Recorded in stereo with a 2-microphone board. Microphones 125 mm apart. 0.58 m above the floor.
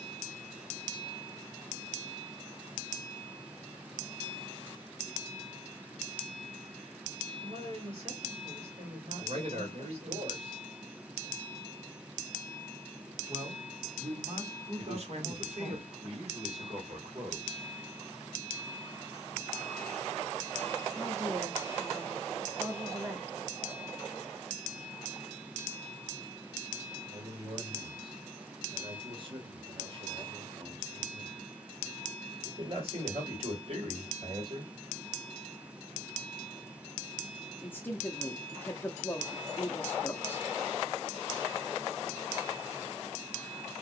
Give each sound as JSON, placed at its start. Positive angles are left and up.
{"t": 7.4, "sound": "a woman speaking", "side_deg": -60, "distance_m": 2.5}
{"t": 9.2, "sound": "a man speaking", "side_deg": -60, "distance_m": 2.0}
{"t": 13.3, "sound": "a man speaking", "side_deg": -55, "distance_m": 1.7}
{"t": 14.8, "sound": "a man speaking", "side_deg": -55, "distance_m": 1.4}
{"t": 20.9, "sound": "a woman speaking", "side_deg": -20, "distance_m": 1.4}
{"t": 27.1, "sound": "a man speaking", "side_deg": -40, "distance_m": 1.5}
{"t": 32.5, "sound": "a man speaking", "side_deg": -50, "distance_m": 2.5}
{"t": 37.6, "sound": "a woman speaking", "side_deg": 15, "distance_m": 0.7}